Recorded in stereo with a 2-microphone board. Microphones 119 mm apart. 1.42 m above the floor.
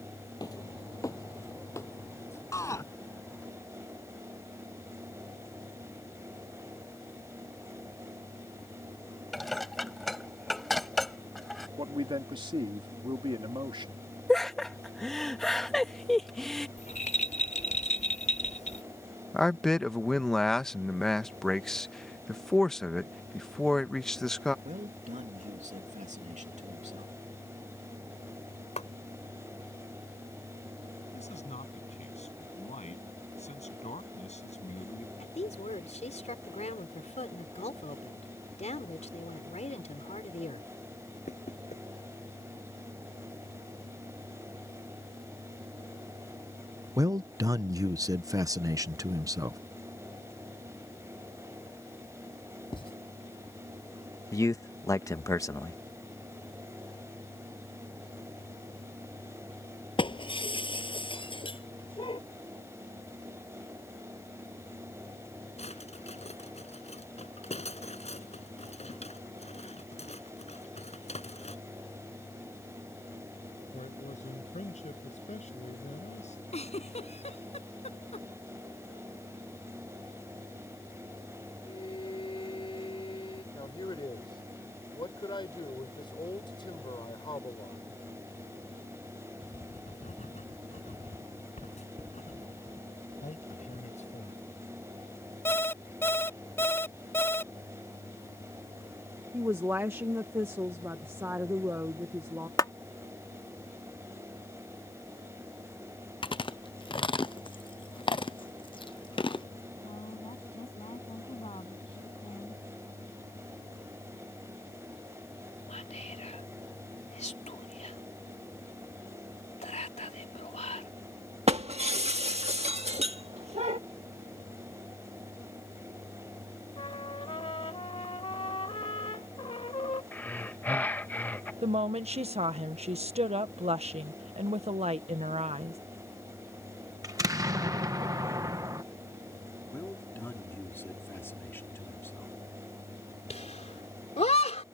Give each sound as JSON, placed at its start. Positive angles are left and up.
{"t": 0.4, "sound": "footsteps", "side_deg": 35}
{"t": 2.5, "sound": "a shout", "side_deg": 25}
{"t": 9.3, "sound": "dishes clattering", "side_deg": 0}
{"t": 11.8, "sound": "a man speaking", "side_deg": -45}
{"t": 14.3, "sound": "laughter", "side_deg": 5}
{"t": 16.8, "sound": "a rattle", "side_deg": 85}
{"t": 19.3, "sound": "a man speaking", "side_deg": 5}
{"t": 24.6, "sound": "a man speaking", "side_deg": -80}
{"t": 28.8, "sound": "a clap", "side_deg": 70}
{"t": 31.1, "sound": "a man speaking", "side_deg": 70}
{"t": 35.2, "sound": "a woman speaking", "side_deg": 75}
{"t": 41.3, "sound": "knocking", "side_deg": 75}
{"t": 47.0, "sound": "a man speaking", "side_deg": -30}
{"t": 52.7, "sound": "writing", "side_deg": 45}
{"t": 54.3, "sound": "a man speaking", "side_deg": 25}
{"t": 60.0, "sound": "breaking glass", "side_deg": 45}
{"t": 65.6, "sound": "a drawer", "side_deg": 65}
{"t": 73.7, "sound": "a man speaking", "side_deg": 75}
{"t": 76.5, "sound": "a giggle", "side_deg": 65}
{"t": 81.6, "sound": "a violin", "side_deg": 45}
{"t": 83.5, "sound": "a man speaking", "side_deg": 40}
{"t": 89.4, "sound": "writing", "side_deg": 70}
{"t": 93.2, "sound": "a man speaking", "side_deg": 80}
{"t": 95.5, "sound": "an alarm clock", "side_deg": 20}
{"t": 99.3, "sound": "a woman speaking", "side_deg": -20}
{"t": 102.6, "sound": "a clap", "side_deg": 35}
{"t": 106.2, "sound": "chewing", "side_deg": 45}
{"t": 109.8, "sound": "a woman speaking", "side_deg": 55}
{"t": 115.7, "sound": "whispering", "side_deg": 75}
{"t": 121.5, "sound": "breaking glass", "side_deg": -60}
{"t": 126.8, "sound": "a trumpet", "side_deg": 55}
{"t": 130.1, "sound": "breathing", "side_deg": 15}
{"t": 131.6, "sound": "a woman speaking", "side_deg": -60}
{"t": 137.0, "sound": "an explosion", "side_deg": -30}
{"t": 139.7, "sound": "a man speaking", "side_deg": 20}
{"t": 143.3, "sound": "laughter", "side_deg": 70}